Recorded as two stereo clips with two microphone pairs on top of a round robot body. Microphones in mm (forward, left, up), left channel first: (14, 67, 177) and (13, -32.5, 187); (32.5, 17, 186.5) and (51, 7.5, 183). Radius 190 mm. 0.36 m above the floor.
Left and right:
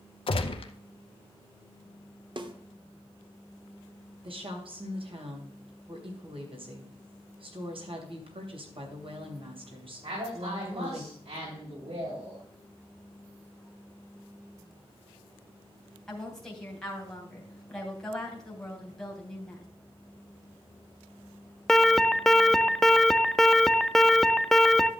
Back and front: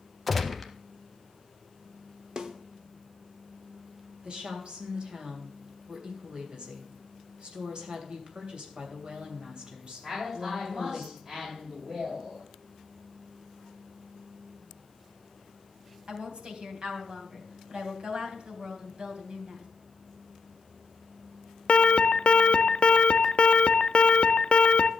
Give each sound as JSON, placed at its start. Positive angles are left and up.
{"t": 0.3, "sound": "a gunshot", "azimuth_deg": 60, "distance_m": 0.7}
{"t": 2.4, "sound": "a snare drum", "azimuth_deg": -60, "distance_m": 1.3}
{"t": 4.2, "sound": "a woman speaking", "azimuth_deg": -65, "distance_m": 3.0}
{"t": 10.0, "sound": "a man speaking", "azimuth_deg": -90, "distance_m": 4.5}
{"t": 16.1, "sound": "a woman speaking", "azimuth_deg": 5, "distance_m": 3.0}
{"t": 21.7, "sound": "an alarm", "azimuth_deg": 170, "distance_m": 0.7}